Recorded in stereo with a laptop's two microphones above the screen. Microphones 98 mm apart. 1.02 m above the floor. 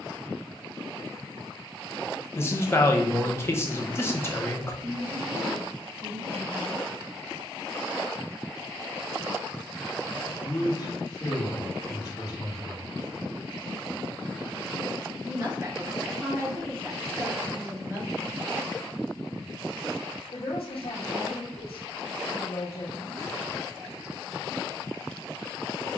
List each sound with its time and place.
2.4 s a man speaking: 25° left (ahead or behind), 0.6 m
4.8 s a woman speaking: 80° right, 1.5 m
10.4 s a man speaking: 40° left (ahead or behind), 1.3 m
15.2 s a woman speaking: 30° right (ahead or behind), 2.5 m
20.3 s a woman speaking: 75° left (ahead or behind), 1.1 m